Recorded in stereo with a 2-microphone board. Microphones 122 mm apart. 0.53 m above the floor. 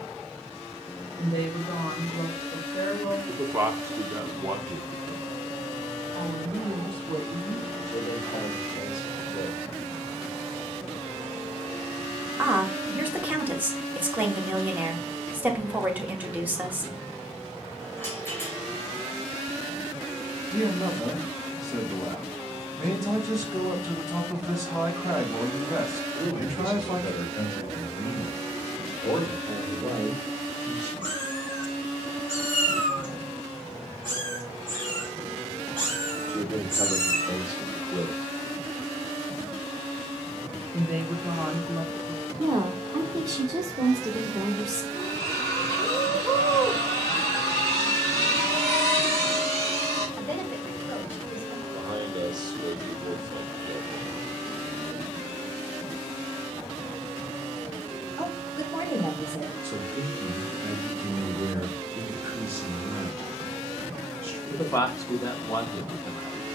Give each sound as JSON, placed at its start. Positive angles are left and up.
{"t": 1.2, "sound": "a woman speaking", "side_deg": 45, "distance_m": 1.9}
{"t": 3.3, "sound": "a man speaking", "side_deg": -20, "distance_m": 0.6}
{"t": 6.2, "sound": "a woman speaking", "side_deg": 45, "distance_m": 3.0}
{"t": 7.9, "sound": "a man speaking", "side_deg": 60, "distance_m": 1.3}
{"t": 12.4, "sound": "a woman speaking", "side_deg": -15, "distance_m": 0.9}
{"t": 18.0, "sound": "a rattle", "side_deg": 20, "distance_m": 1.8}
{"t": 20.5, "sound": "a man speaking", "side_deg": 30, "distance_m": 2.5}
{"t": 26.1, "sound": "a man speaking", "side_deg": 40, "distance_m": 1.7}
{"t": 29.5, "sound": "a man speaking", "side_deg": 15, "distance_m": 1.5}
{"t": 31.0, "sound": "a cat meowing", "side_deg": 20, "distance_m": 2.5}
{"t": 36.3, "sound": "a man speaking", "side_deg": 25, "distance_m": 1.0}
{"t": 40.7, "sound": "a woman speaking", "side_deg": -15, "distance_m": 0.6}
{"t": 42.4, "sound": "a woman speaking", "side_deg": -30, "distance_m": 1.0}
{"t": 44.9, "sound": "a splash", "side_deg": 25, "distance_m": 1.4}
{"t": 50.2, "sound": "a woman speaking", "side_deg": 20, "distance_m": 2.0}
{"t": 51.7, "sound": "a man speaking", "side_deg": -35, "distance_m": 0.8}
{"t": 58.2, "sound": "a woman speaking", "side_deg": 40, "distance_m": 2.5}
{"t": 59.6, "sound": "a man speaking", "side_deg": -20, "distance_m": 0.7}
{"t": 64.5, "sound": "a man speaking", "side_deg": 30, "distance_m": 0.7}